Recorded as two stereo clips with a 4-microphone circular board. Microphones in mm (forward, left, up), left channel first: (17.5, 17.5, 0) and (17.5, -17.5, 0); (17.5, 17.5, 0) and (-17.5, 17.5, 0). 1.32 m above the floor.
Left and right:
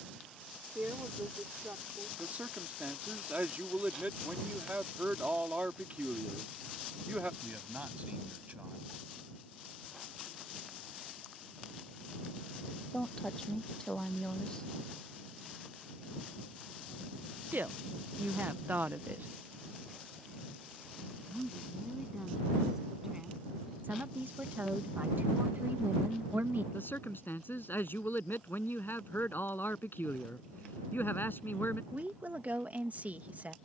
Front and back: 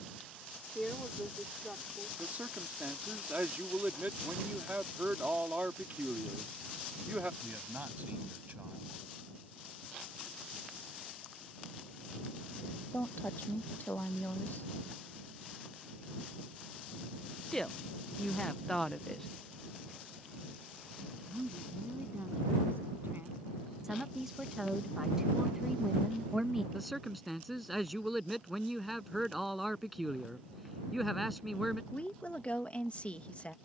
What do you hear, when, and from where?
0.8 s a woman speaking: 80° right; by 2.1 s 95° right
2.2 s a man speaking: 135° right
7.4 s a man speaking: 140° right
12.9 s a woman speaking: 25° left
17.5 s a woman speaking: 75° right
21.3 s a woman speaking: 165° right
23.8 s a woman speaking: 100° right
26.7 s a man speaking: 95° left
31.9 s a woman speaking: 50° right